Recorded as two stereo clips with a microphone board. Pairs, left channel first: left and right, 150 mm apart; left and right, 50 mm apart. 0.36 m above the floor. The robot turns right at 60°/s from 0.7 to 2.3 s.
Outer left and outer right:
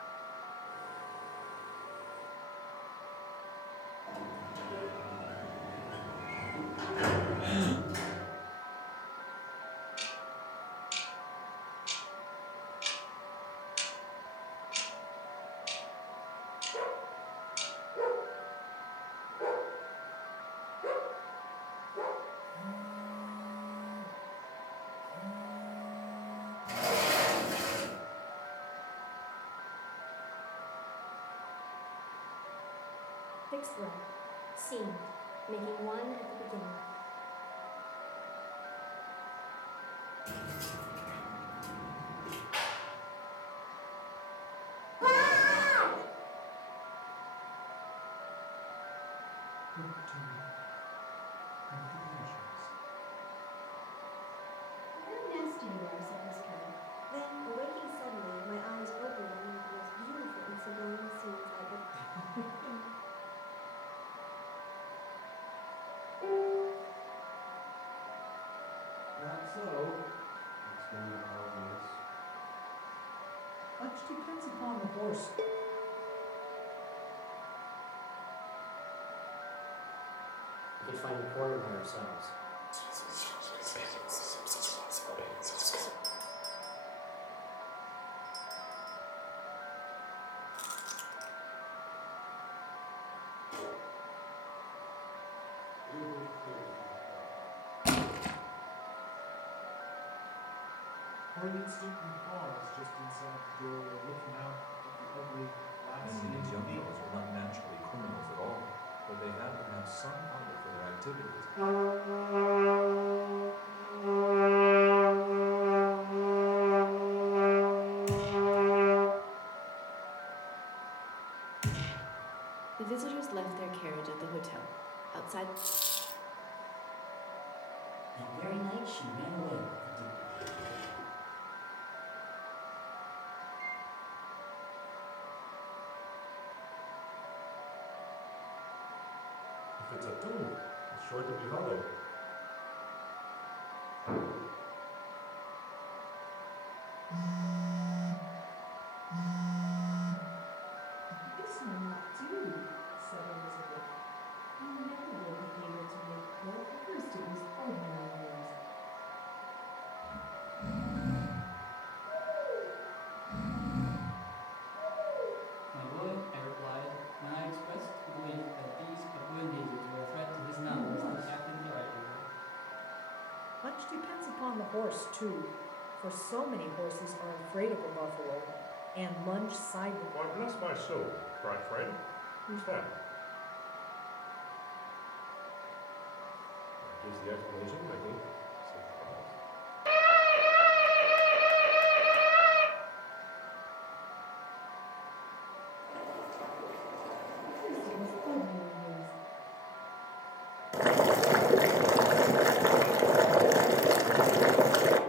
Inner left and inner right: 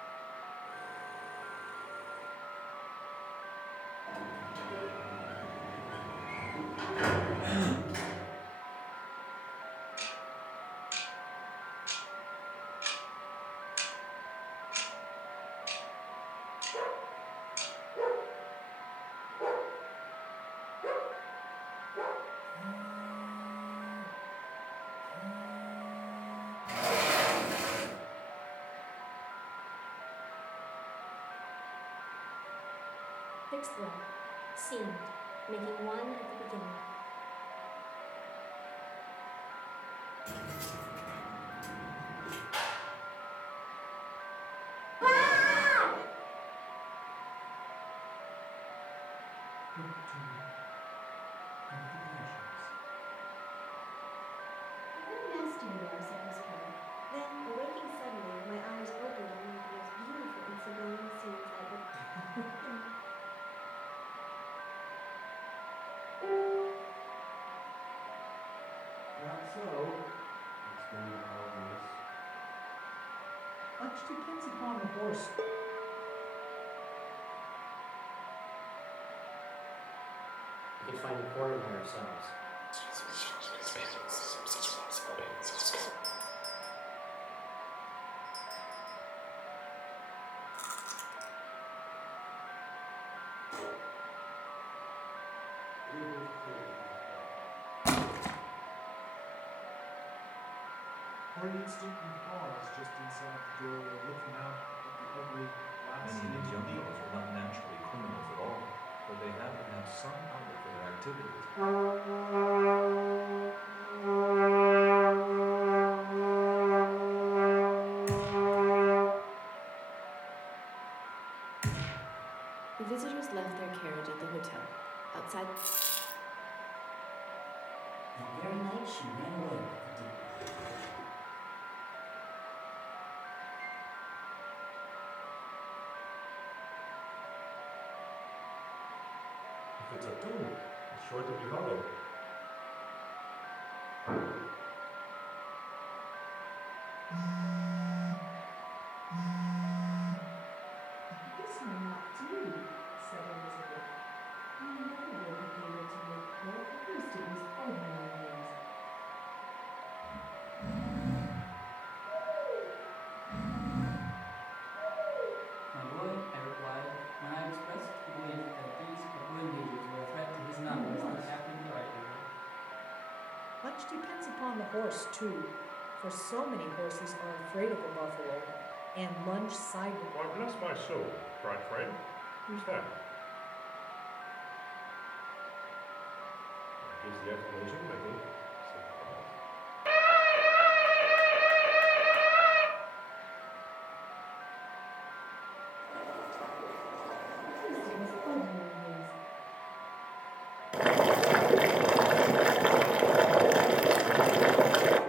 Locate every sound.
4.1 s a sliding door: 20° left (ahead or behind), 1.8 m
7.4 s a gasp: 50° right (ahead or behind), 2.5 m
10.0 s ticking: 50° right (ahead or behind), 2 m
16.7 s a dog barking: 15° left (ahead or behind), 3 m
22.4 s a phone buzzing: 55° right (ahead or behind), 4 m
26.6 s a sliding door: 20° right (ahead or behind), 2.5 m
33.5 s a woman speaking: 10° left (ahead or behind), 1.2 m
40.3 s keys jangling: 20° right (ahead or behind), 4.5 m
42.5 s a clap: 10° right (ahead or behind), 4 m
45.0 s a scream: 20° right (ahead or behind), 3 m
49.8 s a man speaking: 45° right (ahead or behind), 3 m
55.0 s a woman speaking: 5° right (ahead or behind), 3.5 m
57.1 s a woman speaking: 15° left (ahead or behind), 1.2 m
61.9 s a giggle: 5° right (ahead or behind), 2.5 m
66.2 s a piano: 40° right (ahead or behind), 3.5 m
69.2 s a man speaking: 10° right (ahead or behind), 3.5 m
73.8 s a woman speaking: 15° left (ahead or behind), 2.5 m
75.4 s a bell: 70° right (ahead or behind), 0.6 m
80.8 s a man speaking: 25° left (ahead or behind), 1.5 m
82.7 s whispering: 20° left (ahead or behind), 0.8 m
86.0 s a doorbell: 30° left (ahead or behind), 1.9 m
90.5 s chewing: 55° left (ahead or behind), 0.8 m
93.5 s a gunshot: 60° left (ahead or behind), 1.4 m
95.8 s a man speaking: 20° right (ahead or behind), 4.5 m
97.8 s a splash: 65° left (ahead or behind), 1.0 m
101.3 s a man speaking: 15° left (ahead or behind), 2.5 m
106.0 s a man speaking: 20° left (ahead or behind), 1.3 m
111.6 s a trumpet: 55° right (ahead or behind), 3.5 m
118.1 s a gunshot: 45° right (ahead or behind), 1.5 m
122.8 s a woman speaking: centre (ahead or behind), 0.8 m
125.6 s a dropped coin: 35° left (ahead or behind), 0.6 m
128.2 s a man speaking: 5° right (ahead or behind), 4.5 m
130.2 s a drawer: 60° left (ahead or behind), 1.4 m
133.6 s a microwave: 25° right (ahead or behind), 1.0 m
139.8 s a man speaking: 20° left (ahead or behind), 1.9 m
144.1 s an explosion: 40° right (ahead or behind), 4.5 m
147.1 s a phone buzzing: 55° right (ahead or behind), 3.5 m
151.2 s a woman speaking: 20° left (ahead or behind), 2.5 m
156.7 s a woman speaking: 25° left (ahead or behind), 2.5 m
160.0 s snoring: 70° left (ahead or behind), 1.3 m
165.7 s a man speaking: 55° left (ahead or behind), 2.5 m
170.7 s a man speaking: 30° right (ahead or behind), 2 m
173.6 s a woman speaking: 10° right (ahead or behind), 0.9 m
180.1 s a man speaking: 20° left (ahead or behind), 1.3 m
186.8 s a man speaking: 25° left (ahead or behind), 1.4 m
189.8 s a scream: 30° right (ahead or behind), 2.0 m
195.8 s boiling: 20° right (ahead or behind), 3.5 m
197.5 s a woman speaking: 40° right (ahead or behind), 4 m
200.7 s boiling: 20° right (ahead or behind), 0.6 m